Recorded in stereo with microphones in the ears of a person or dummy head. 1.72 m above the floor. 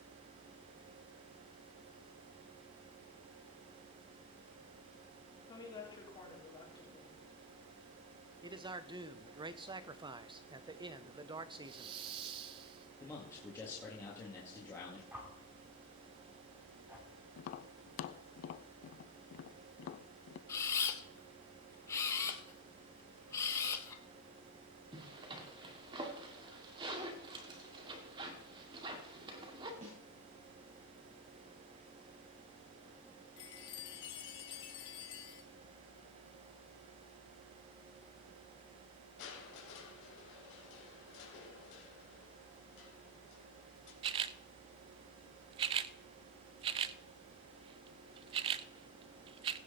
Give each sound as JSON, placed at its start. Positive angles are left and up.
{"t": 5.5, "sound": "a woman speaking", "side_deg": 25, "distance_m": 4.0}
{"t": 8.4, "sound": "a man speaking", "side_deg": -25, "distance_m": 0.7}
{"t": 11.7, "sound": "a hiss", "side_deg": -30, "distance_m": 0.7}
{"t": 13.0, "sound": "a man speaking", "side_deg": 10, "distance_m": 2.5}
{"t": 15.1, "sound": "a whoosh", "side_deg": -10, "distance_m": 3.5}
{"t": 17.4, "sound": "tapping", "side_deg": 45, "distance_m": 0.5}
{"t": 20.5, "sound": "a camera shutter", "side_deg": 15, "distance_m": 1.6}
{"t": 24.9, "sound": "a zipper", "side_deg": -30, "distance_m": 2.5}
{"t": 29.8, "sound": "a snare drum", "side_deg": -35, "distance_m": 6.0}
{"t": 33.4, "sound": "a chime", "side_deg": 30, "distance_m": 1.1}
{"t": 39.2, "sound": "crushing", "side_deg": 70, "distance_m": 4.0}
{"t": 44.0, "sound": "a camera shutter", "side_deg": -30, "distance_m": 0.5}